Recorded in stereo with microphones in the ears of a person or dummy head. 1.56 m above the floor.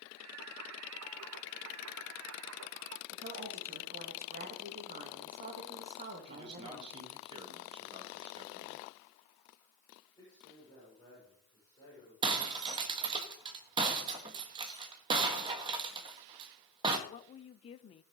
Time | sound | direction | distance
0.2 | singing | 70° right (ahead or behind) | 0.6 m
3.1 | a woman speaking | 40° right (ahead or behind) | 1.9 m
6.2 | a man speaking | 30° right (ahead or behind) | 4 m
10.2 | a man speaking | 20° left (ahead or behind) | 6.5 m
12.2 | breaking glass | 25° right (ahead or behind) | 1.3 m
17.1 | a woman speaking | 30° left (ahead or behind) | 0.6 m